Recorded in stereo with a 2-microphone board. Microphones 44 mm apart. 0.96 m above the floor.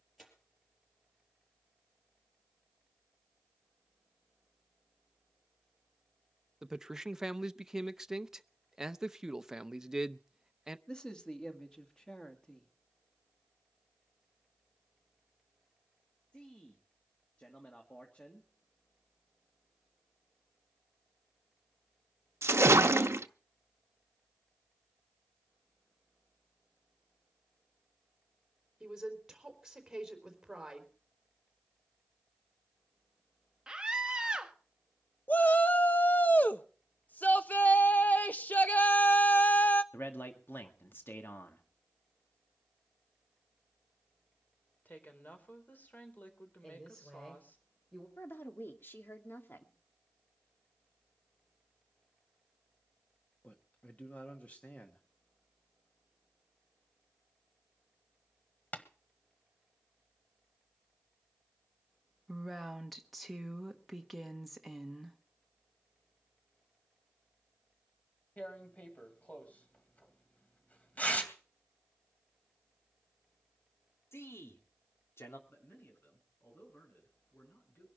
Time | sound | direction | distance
0.2 | tearing paper | centre (ahead or behind) | 4.5 m
6.6 | a man speaking | 10° right (ahead or behind) | 0.6 m
10.9 | a man speaking | 15° left (ahead or behind) | 2 m
16.3 | a man speaking | 25° left (ahead or behind) | 2 m
22.4 | a splash | 75° right (ahead or behind) | 0.8 m
28.8 | a woman speaking | 10° right (ahead or behind) | 4 m
33.7 | a scream | 15° right (ahead or behind) | 1.7 m
35.3 | a shout | 40° left (ahead or behind) | 1.1 m
39.9 | a man speaking | 55° left (ahead or behind) | 1.8 m
44.9 | a woman speaking | 40° left (ahead or behind) | 4 m
46.6 | a woman speaking | 20° left (ahead or behind) | 4.5 m
48.2 | a woman speaking | 55° left (ahead or behind) | 2 m
53.4 | a man speaking | 35° left (ahead or behind) | 1.4 m
58.7 | tapping | 35° left (ahead or behind) | 1.3 m
62.3 | a woman speaking | centre (ahead or behind) | 1.4 m
68.4 | tearing paper | 30° left (ahead or behind) | 2.5 m
74.1 | a man speaking | 75° left (ahead or behind) | 3 m
75.5 | a man speaking | 55° left (ahead or behind) | 8 m